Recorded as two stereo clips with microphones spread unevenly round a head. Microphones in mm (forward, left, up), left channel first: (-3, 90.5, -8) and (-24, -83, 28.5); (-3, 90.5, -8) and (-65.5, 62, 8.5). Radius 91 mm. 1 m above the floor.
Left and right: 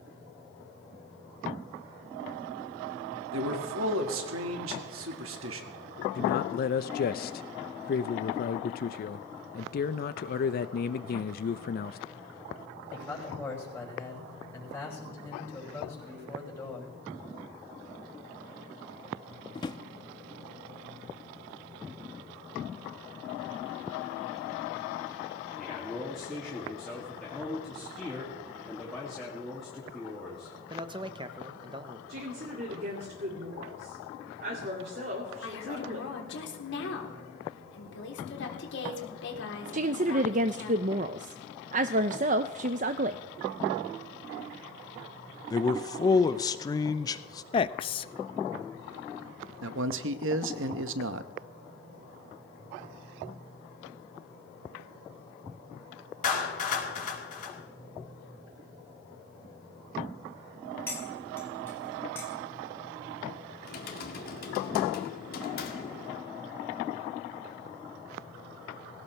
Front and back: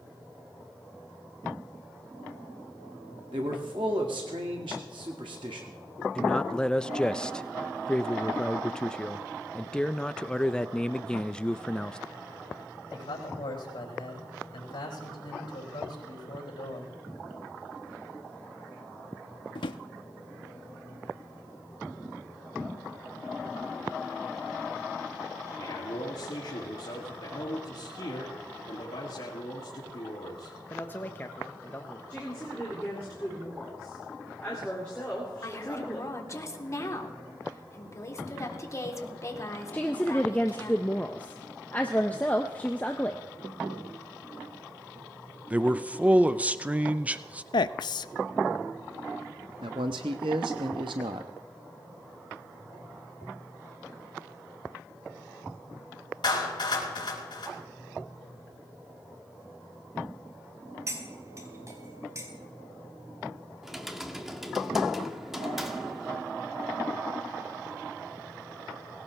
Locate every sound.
3.3 s a man speaking: 105° right, 2.0 m
6.2 s a man speaking: 95° left, 0.6 m
12.9 s a man speaking: 5° left, 6 m
19.6 s a drawer: 15° left, 0.7 m
25.6 s a man speaking: straight ahead, 2.5 m
30.7 s a man speaking: 30° right, 1.0 m
32.1 s a woman speaking: 55° right, 2.5 m
35.4 s a woman speaking: 65° left, 3.5 m
39.7 s a woman speaking: 45° right, 0.5 m
45.5 s a man speaking: 130° left, 0.7 m
47.5 s a man speaking: 25° left, 0.6 m
49.6 s a man speaking: 115° right, 0.9 m
56.2 s a clap: 35° left, 5.5 m
60.9 s cutlery clinking: 165° left, 4 m
63.6 s typing on a keyboard: 120° left, 1.7 m